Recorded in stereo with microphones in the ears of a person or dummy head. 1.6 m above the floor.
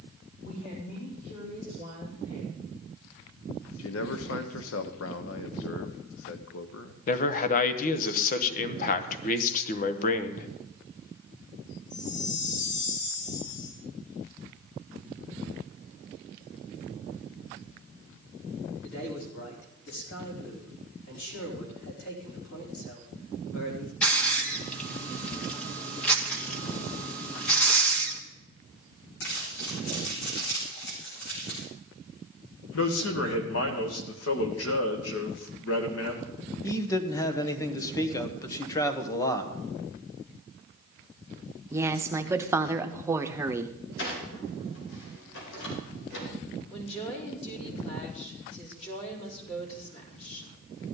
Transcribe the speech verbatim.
"She never signs herself Brown, I observe," said Clover. Never had ideas of such impact raced through my brain. The day was bright, the sky blue, and Sherwood had taken upon itself burdens. No sooner had Minos, the fellow judge of Radaman... Eve didn't have anything to speak of, but she traveled a lot. Yes, my good father abhorred hurry. When joy and duty clash, 'tis joy must go to smash.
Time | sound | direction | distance
0.4 | a woman speaking | 55° left (ahead or behind) | 4 m
3.8 | a man speaking | 85° left | 0.9 m
7.1 | a man speaking | 55° left (ahead or behind) | 1.0 m
11.9 | a chime | 50° left (ahead or behind) | 9.5 m
18.8 | a man speaking | 65° left (ahead or behind) | 4 m
24.0 | a hiss | 10° left (ahead or behind) | 1.8 m
29.2 | crumpling | 60° left (ahead or behind) | 9 m
32.7 | a man speaking | 75° left (ahead or behind) | 1.9 m
36.6 | a man speaking | 25° left (ahead or behind) | 1.4 m
41.7 | a woman speaking | 20° right (ahead or behind) | 0.6 m
44.0 | a sliding door | 75° left (ahead or behind) | 3.5 m
46.7 | a woman speaking | 40° left (ahead or behind) | 4 m